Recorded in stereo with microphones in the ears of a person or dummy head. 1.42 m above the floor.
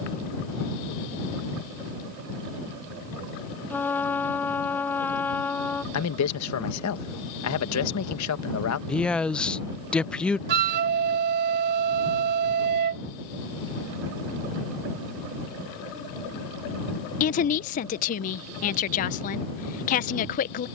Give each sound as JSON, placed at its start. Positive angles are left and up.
{"t": 3.7, "sound": "a trumpet", "side_deg": 10}
{"t": 5.9, "sound": "a man speaking", "side_deg": 90}
{"t": 8.9, "sound": "a man speaking", "side_deg": 5}
{"t": 10.5, "sound": "a flute", "side_deg": -60}
{"t": 17.2, "sound": "a woman speaking", "side_deg": 40}